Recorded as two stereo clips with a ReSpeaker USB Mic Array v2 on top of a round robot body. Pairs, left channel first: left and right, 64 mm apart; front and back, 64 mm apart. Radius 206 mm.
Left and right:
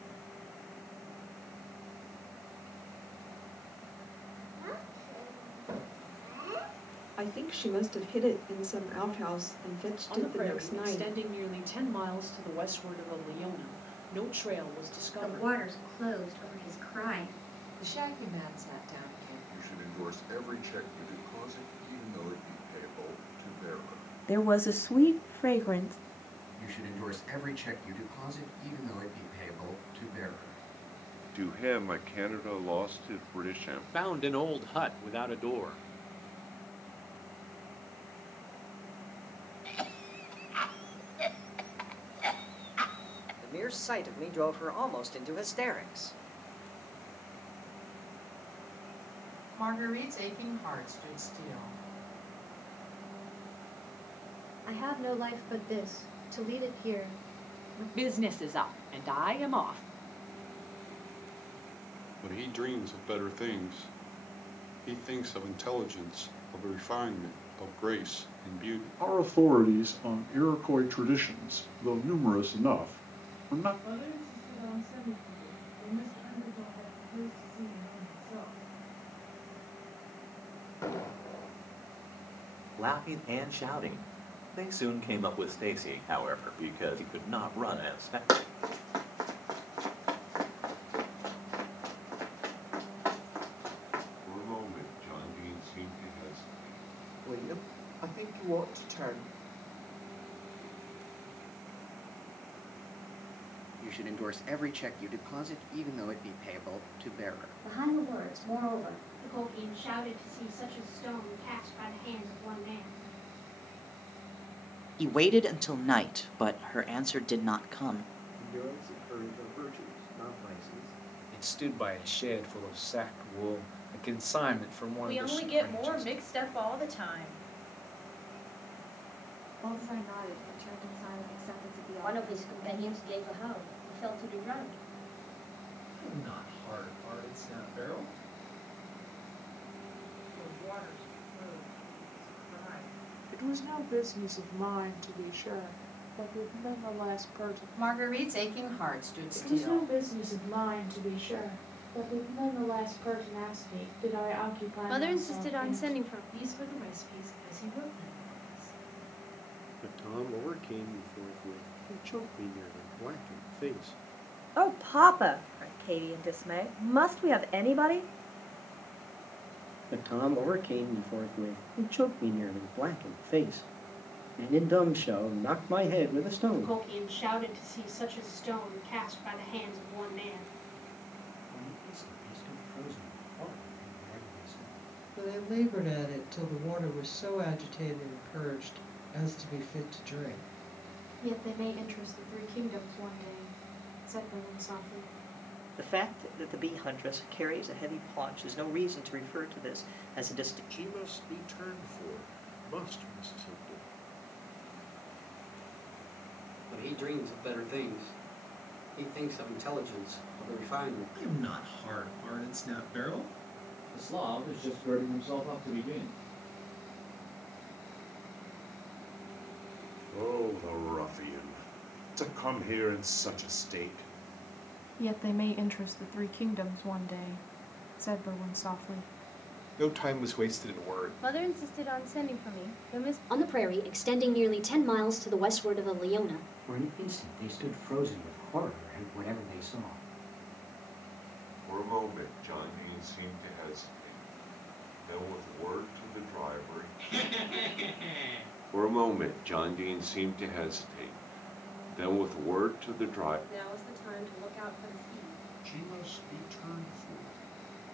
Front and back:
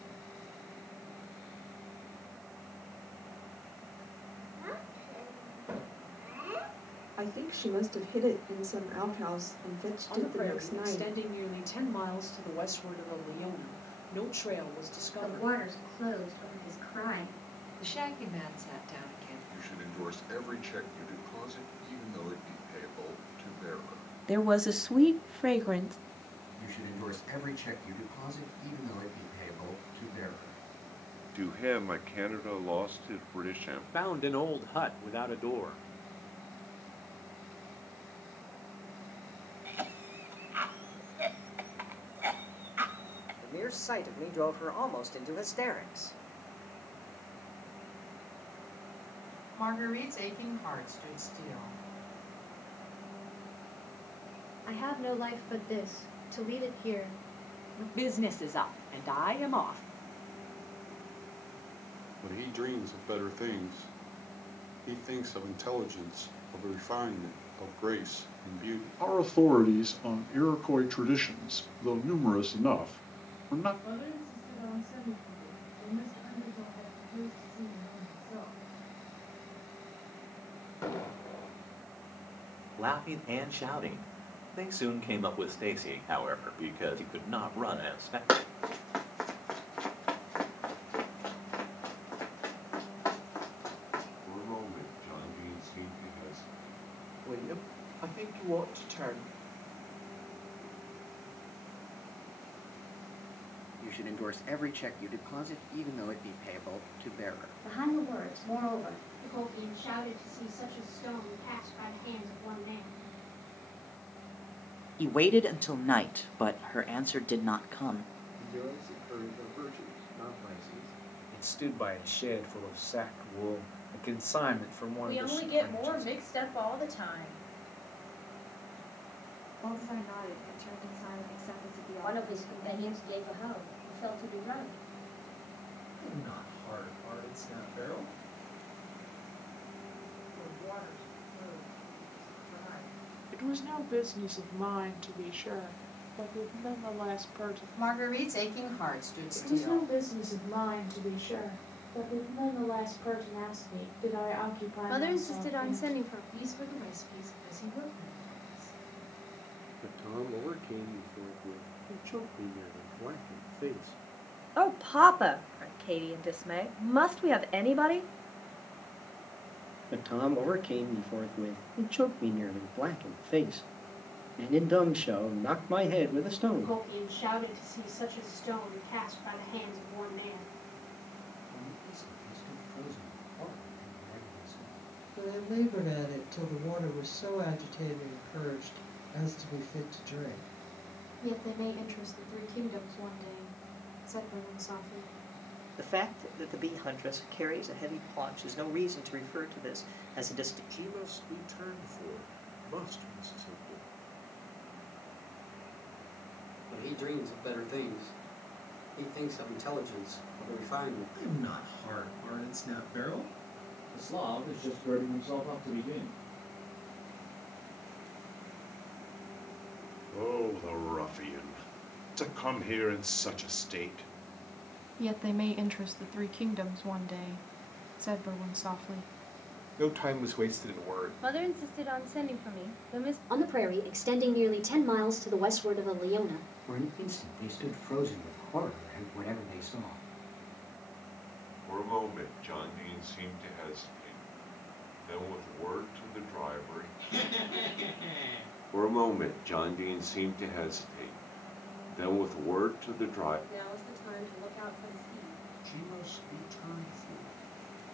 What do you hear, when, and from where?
4.6 s a child speaking: 120° right, 3.5 m
7.2 s a woman speaking: 165° right, 2.5 m
10.1 s a woman speaking: 35° right, 2 m
15.2 s a woman speaking: 5° right, 6 m
17.8 s a woman speaking: 75° right, 2.5 m
19.5 s a man speaking: 85° right, 2.5 m
24.3 s a woman speaking: 105° left, 1.0 m
26.6 s a man speaking: 5° right, 4.5 m
31.4 s a man speaking: 135° right, 1.0 m
33.9 s a man speaking: 15° left, 1.0 m
39.6 s a cough: 155° left, 1.4 m
43.4 s a man speaking: 5° left, 1.4 m
49.5 s a woman speaking: 50° right, 4 m
54.7 s a woman speaking: 45° right, 2 m
58.0 s a woman speaking: 25° right, 1.5 m
62.2 s a man speaking: 165° right, 1.9 m
69.0 s a man speaking: 65° right, 1.6 m
73.8 s a woman speaking: 40° right, 4 m
80.8 s an explosion: 45° left, 0.5 m
82.8 s a man speaking: 130° right, 1.5 m
88.3 s running footsteps: 120° right, 1.3 m; by 94.1 s 30° right, 4 m
94.2 s a man speaking: 25° right, 6 m
97.2 s a woman speaking: 125° right, 2.5 m
103.8 s a man speaking: 25° right, 1.2 m
107.6 s a woman speaking: 65° right, 3 m
109.2 s a woman speaking: 25° right, 6 m
115.0 s a man speaking: 20° left, 0.9 m
118.4 s a man speaking: 140° right, 2.5 m
121.3 s a man speaking: 5° left, 1.6 m
125.0 s a woman speaking: 5° left, 2.0 m
129.6 s a woman speaking: 35° right, 1.8 m
132.0 s a woman speaking: 10° right, 4 m
136.0 s a man speaking: 20° right, 6 m
140.4 s a woman speaking: 10° right, 6.5 m
143.3 s a woman speaking: 110° right, 1.7 m
147.8 s a woman speaking: 30° right, 3 m
149.3 s a woman speaking: 25° right, 3.5 m
154.9 s a woman speaking: 5° left, 1.4 m
156.3 s a woman speaking: 15° right, 5.5 m
159.8 s a man speaking: straight behind, 1.2 m
164.6 s a woman speaking: 115° right, 1.2 m
169.9 s a man speaking: 115° right, 1.6 m
176.5 s a woman speaking: 5° left, 5.5 m
181.5 s a man speaking: 10° right, 3.5 m
185.2 s a woman speaking: 5° left, 4 m
191.2 s a woman speaking: 25° right, 4.5 m
195.8 s a man speaking: 145° right, 1.3 m
200.7 s a man speaking: 165° left, 2 m
206.7 s a man speaking: 25° right, 5 m
211.2 s a man speaking: 5° left, 3.5 m
213.9 s a man speaking: 15° right, 4 m
220.1 s a man speaking: 80° right, 2 m
225.0 s a woman speaking: 120° left, 1.1 m
229.8 s a man speaking: 175° left, 1.7 m
231.2 s a woman speaking: 135° left, 1.2 m
233.3 s a woman speaking: straight behind, 1.5 m
236.7 s a man speaking: 35° right, 1.8 m
241.7 s a man speaking: 70° right, 3 m
247.0 s laughter: straight ahead, 6 m
248.7 s a man speaking: 25° right, 1.4 m
253.5 s a woman speaking: 10° right, 4.5 m
255.6 s a man speaking: 10° right, 4 m